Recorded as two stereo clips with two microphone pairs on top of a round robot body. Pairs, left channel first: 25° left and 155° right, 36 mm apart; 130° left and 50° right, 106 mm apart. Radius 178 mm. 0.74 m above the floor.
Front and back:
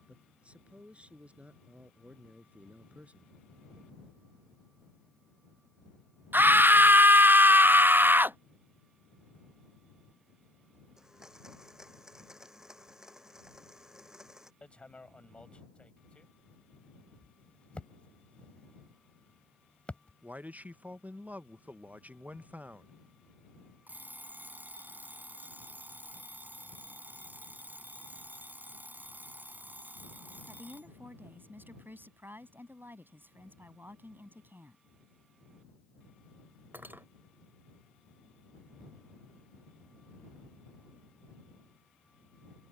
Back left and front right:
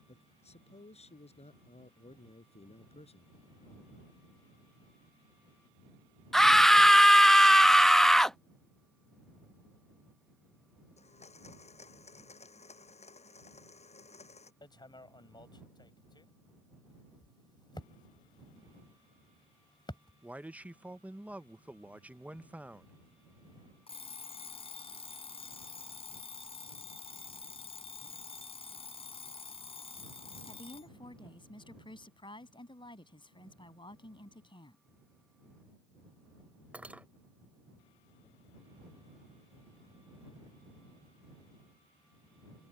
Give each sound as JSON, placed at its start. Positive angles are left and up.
{"t": 0.1, "sound": "a man speaking", "azimuth_deg": 145}
{"t": 6.3, "sound": "a scream", "azimuth_deg": -145}
{"t": 11.0, "sound": "a blender", "azimuth_deg": 130}
{"t": 14.6, "sound": "hammering", "azimuth_deg": 80}
{"t": 20.2, "sound": "a man speaking", "azimuth_deg": -130}
{"t": 23.9, "sound": "an alarm clock", "azimuth_deg": 165}
{"t": 30.5, "sound": "a woman speaking", "azimuth_deg": 175}
{"t": 36.7, "sound": "cutlery clinking", "azimuth_deg": -125}